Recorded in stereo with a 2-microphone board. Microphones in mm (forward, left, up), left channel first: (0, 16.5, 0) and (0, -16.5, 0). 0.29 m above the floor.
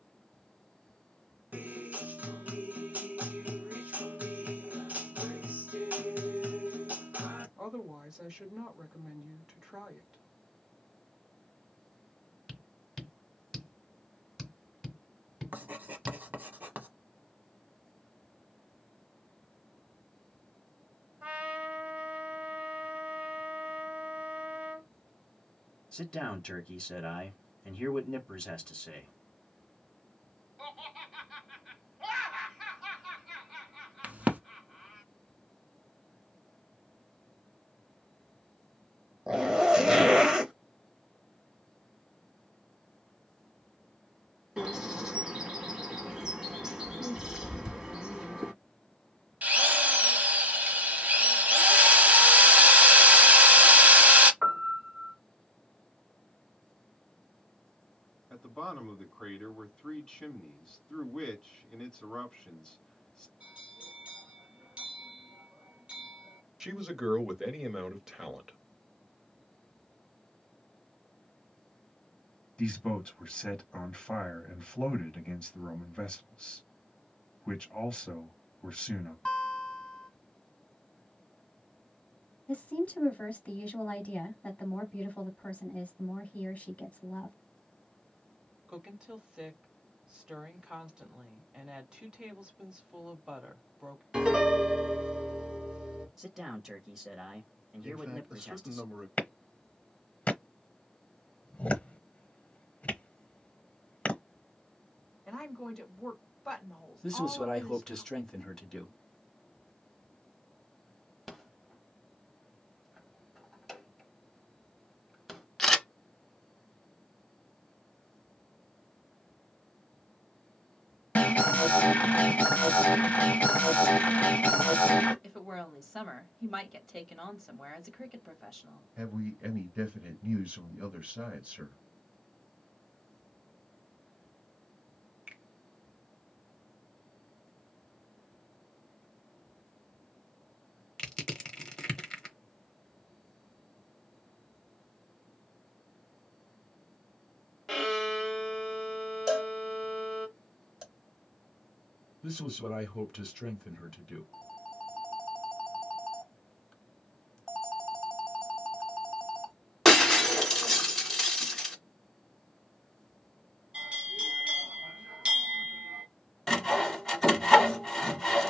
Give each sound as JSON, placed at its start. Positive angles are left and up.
{"t": 1.5, "sound": "a guitar", "side_deg": -55, "distance_m": 0.9}
{"t": 7.6, "sound": "a woman speaking", "side_deg": -20, "distance_m": 1.4}
{"t": 12.5, "sound": "tapping", "side_deg": 5, "distance_m": 1.4}
{"t": 15.5, "sound": "writing", "side_deg": -65, "distance_m": 0.9}
{"t": 21.2, "sound": "a trumpet", "side_deg": -40, "distance_m": 0.6}
{"t": 25.9, "sound": "a man speaking", "side_deg": 25, "distance_m": 1.6}
{"t": 30.6, "sound": "laughter", "side_deg": -5, "distance_m": 1.5}
{"t": 34.0, "sound": "a crack", "side_deg": -50, "distance_m": 0.6}
{"t": 39.3, "sound": "a zipper", "side_deg": -20, "distance_m": 0.7}
{"t": 44.6, "sound": "a bird", "side_deg": -20, "distance_m": 1.1}
{"t": 49.4, "sound": "a drill", "side_deg": -55, "distance_m": 0.7}
{"t": 54.4, "sound": "a piano", "side_deg": -20, "distance_m": 0.7}
{"t": 58.3, "sound": "a man speaking", "side_deg": 15, "distance_m": 1.7}
{"t": 63.4, "sound": "a bell", "side_deg": -35, "distance_m": 1.7}
{"t": 66.6, "sound": "a man speaking", "side_deg": -15, "distance_m": 0.9}
{"t": 72.6, "sound": "a man speaking", "side_deg": 20, "distance_m": 1.5}
{"t": 79.2, "sound": "a guitar", "side_deg": 25, "distance_m": 1.8}
{"t": 82.5, "sound": "a woman speaking", "side_deg": 35, "distance_m": 1.3}
{"t": 88.7, "sound": "a woman speaking", "side_deg": -25, "distance_m": 1.3}
{"t": 94.1, "sound": "a piano", "side_deg": -25, "distance_m": 1.3}
{"t": 96.2, "sound": "a man speaking", "side_deg": -10, "distance_m": 0.9}
{"t": 97.8, "sound": "a man speaking", "side_deg": -25, "distance_m": 1.0}
{"t": 99.2, "sound": "a clap", "side_deg": 45, "distance_m": 0.9}
{"t": 105.3, "sound": "a woman speaking", "side_deg": 15, "distance_m": 1.3}
{"t": 107.0, "sound": "a man speaking", "side_deg": 20, "distance_m": 1.4}
{"t": 111.3, "sound": "a rattle", "side_deg": 5, "distance_m": 1.0}
{"t": 115.6, "sound": "a camera shutter", "side_deg": 10, "distance_m": 1.0}
{"t": 121.2, "sound": "an alarm", "side_deg": 45, "distance_m": 0.9}
{"t": 125.2, "sound": "a woman speaking", "side_deg": 0, "distance_m": 1.1}
{"t": 129.0, "sound": "a man speaking", "side_deg": -30, "distance_m": 2.0}
{"t": 135.3, "sound": "a finger snap", "side_deg": -35, "distance_m": 1.3}
{"t": 141.0, "sound": "crushing", "side_deg": 20, "distance_m": 0.9}
{"t": 147.7, "sound": "a violin", "side_deg": 5, "distance_m": 1.0}
{"t": 149.3, "sound": "a cowbell", "side_deg": -20, "distance_m": 1.7}
{"t": 152.2, "sound": "a man speaking", "side_deg": 10, "distance_m": 1.5}
{"t": 154.3, "sound": "a phone ringing", "side_deg": 25, "distance_m": 0.9}
{"t": 159.8, "sound": "breaking glass", "side_deg": 10, "distance_m": 1.3}
{"t": 163.7, "sound": "a bell", "side_deg": -35, "distance_m": 1.6}
{"t": 166.5, "sound": "sawing", "side_deg": 15, "distance_m": 1.1}